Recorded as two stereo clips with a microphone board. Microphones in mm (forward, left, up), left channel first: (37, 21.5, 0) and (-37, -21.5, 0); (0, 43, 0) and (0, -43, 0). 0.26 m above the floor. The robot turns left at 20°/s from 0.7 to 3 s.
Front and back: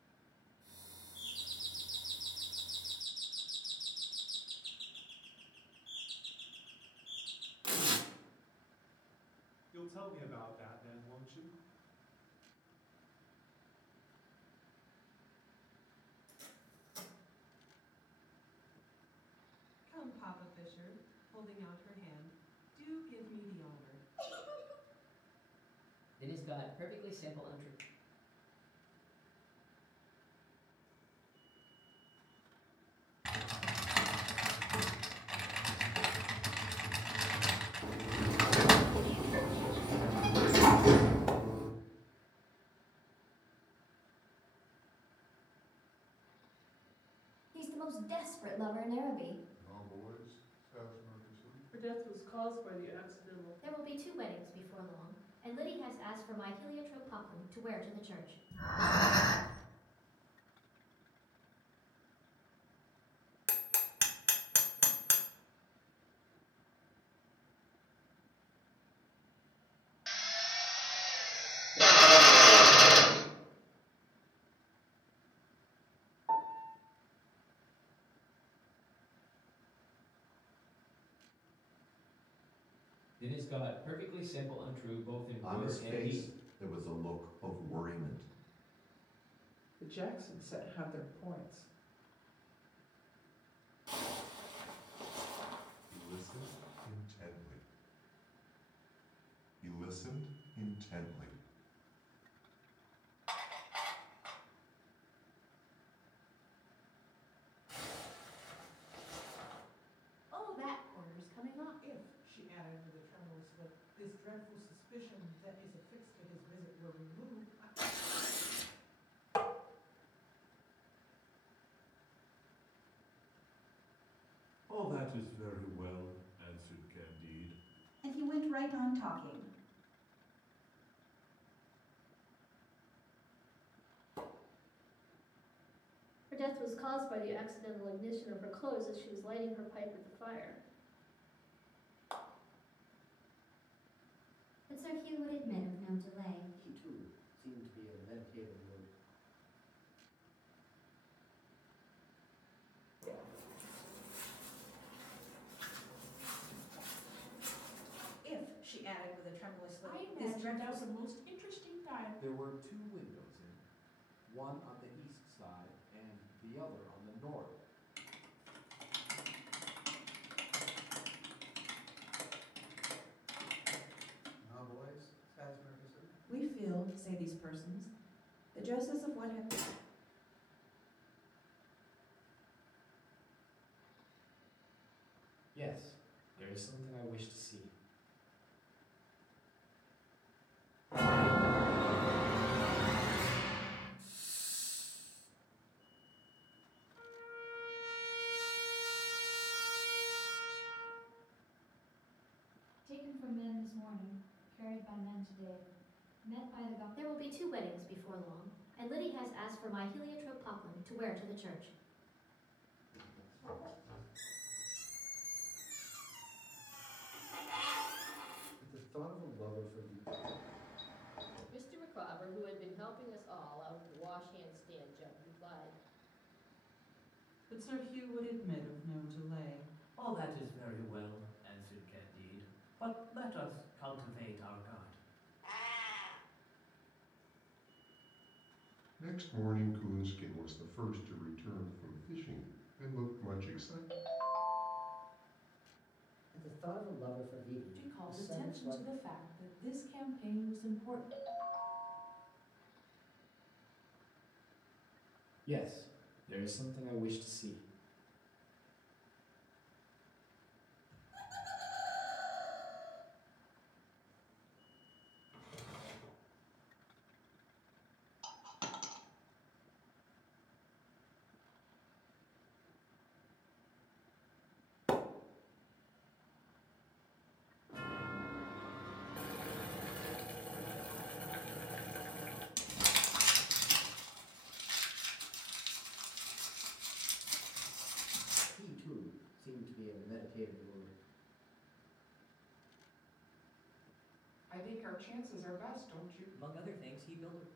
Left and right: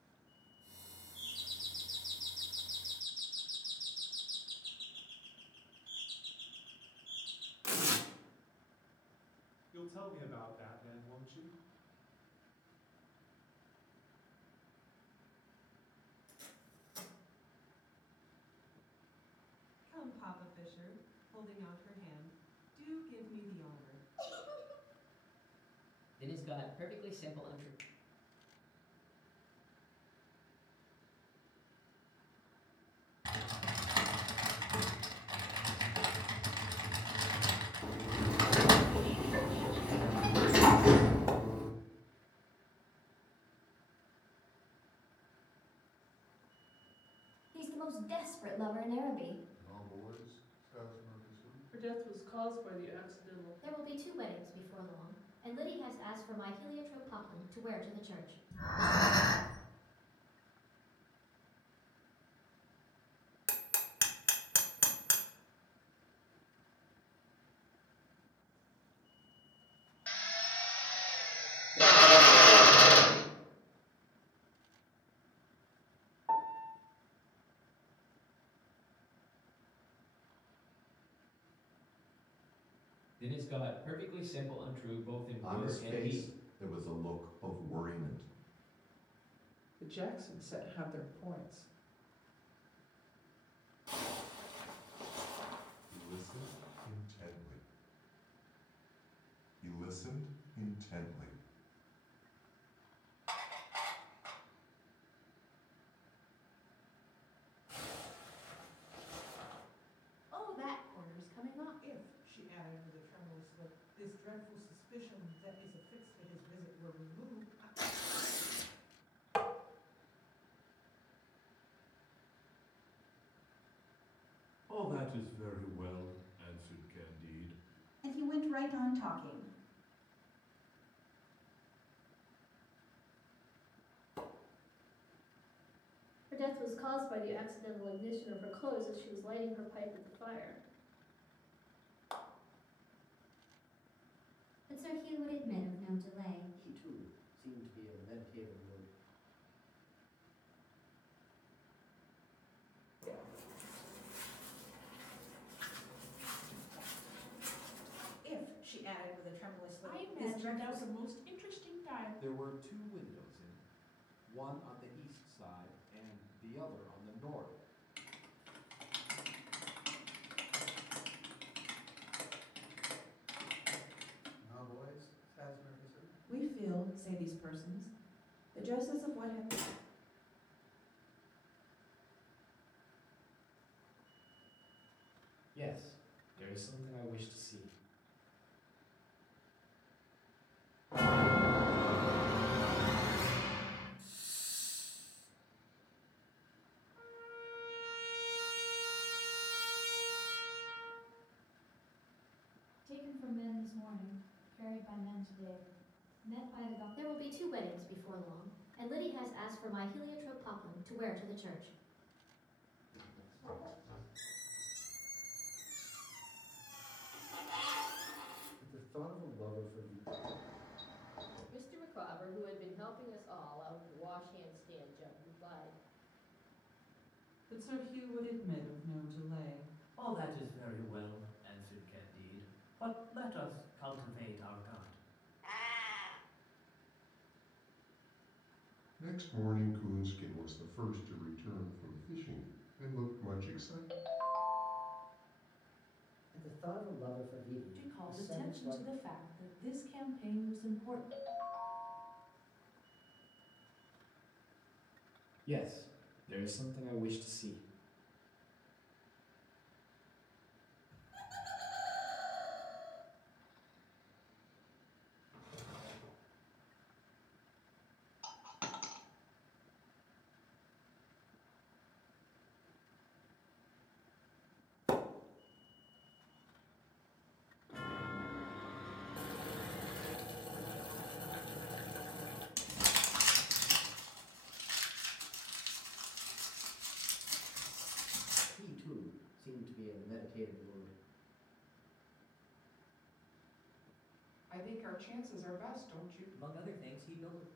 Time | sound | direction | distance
1.1 | a doorbell | 165° left | 1.4 m
7.6 | tearing paper | 145° right | 0.7 m
9.7 | a man speaking | 60° left | 1.0 m
16.3 | tape being pulled | 120° right | 1.2 m
19.9 | a woman speaking | 25° left | 1.8 m
24.2 | a giggle | 85° left | 0.8 m
26.2 | a man speaking | 175° left | 1.7 m
27.8 | a finger snap | straight behind | 0.8 m
33.2 | typing on a keyboard | 70° right | 0.5 m
37.8 | a sliding door | 165° right | 0.6 m
41.3 | a splash | 55° right | 0.8 m
47.5 | a woman speaking | 160° right | 1.4 m
49.6 | a man speaking | 65° left | 1.2 m
51.7 | a woman speaking | 10° right | 1.8 m
53.6 | a woman speaking | 100° right | 1.7 m
58.5 | breathing | 60° left | 1.3 m
63.5 | hammering | 150° left | 0.6 m
70.1 | a drill | 120° left | 0.5 m
76.3 | a piano | 135° right | 0.5 m
83.2 | a man speaking | 150° right | 1.8 m
85.4 | a man speaking | 140° right | 1.0 m
89.8 | a woman speaking | 10° right | 1.1 m
93.9 | a zipper | 120° right | 0.7 m
95.9 | a man speaking | 95° right | 1.7 m
99.6 | a man speaking | 100° left | 1.1 m
103.3 | dishes clattering | 100° right | 0.7 m
107.7 | a zipper | 65° right | 1.6 m
110.3 | a woman speaking | 115° right | 1.3 m
111.8 | a woman speaking | 135° right | 1.8 m
117.8 | tearing paper | 50° left | 0.6 m
119.3 | tapping | 5° right | 0.7 m
124.7 | a man speaking | 155° right | 1.8 m
128.0 | a woman speaking | 125° right | 1.4 m
134.2 | a splash | straight behind | 1.4 m
136.3 | a woman speaking | 90° right | 1.4 m
142.1 | a clap | 175° left | 0.9 m
144.7 | a woman speaking | 25° right | 2.0 m
146.6 | a man speaking | 20° right | 1.8 m
153.0 | footsteps | 165° left | 0.8 m
158.2 | a woman speaking | 55° left | 1.1 m
159.8 | a woman speaking | 160° right | 1.4 m
162.2 | a man speaking | straight behind | 1.7 m
168.0 | writing | 155° right | 0.6 m
174.4 | a man speaking | 70° left | 0.9 m
176.3 | a woman speaking | 30° right | 1.4 m
179.5 | a gunshot | 160° right | 1.5 m
185.6 | a man speaking | 65° left | 0.9 m
190.9 | a chime | 65° left | 1.2 m
194.0 | a hiss | 25° right | 1.3 m
197.0 | a trumpet | 140° right | 1.6 m
202.8 | a woman speaking | 110° right | 2.0 m
207.0 | a woman speaking | 105° right | 1.2 m
212.9 | a squeak | 75° left | 0.8 m
217.1 | a bird | 85° right | 0.8 m
218.6 | a man speaking | 90° right | 1.0 m
220.1 | keys jangling | 75° left | 1.1 m
221.5 | a woman speaking | 115° left | 1.1 m
227.5 | a woman speaking | 45° right | 1.6 m
230.0 | a man speaking | 50° left | 1.2 m
235.4 | a cat meowing | 15° left | 0.5 m
239.0 | a man speaking | 80° right | 1.2 m
243.9 | a ringtone | 10° right | 1.2 m
246.3 | a man speaking | 75° right | 1.1 m
247.8 | a woman speaking | 165° right | 1.3 m
251.1 | a ringtone | 155° right | 1.7 m
255.5 | a man speaking | 145° right | 1.4 m
260.9 | laughter | straight behind | 2.0 m
265.3 | a drawer | 55° right | 0.9 m
268.2 | a dropped coin | 160° right | 0.5 m
274.9 | a splash | 50° right | 0.5 m
277.7 | a chime | 175° left | 0.6 m
279.2 | boiling | 100° left | 0.7 m
282.6 | crumpling | 140° right | 0.7 m
288.6 | a man speaking | 15° left | 1.3 m
294.5 | a woman speaking | 35° left | 1.5 m
296.3 | a man speaking | 100° left | 1.2 m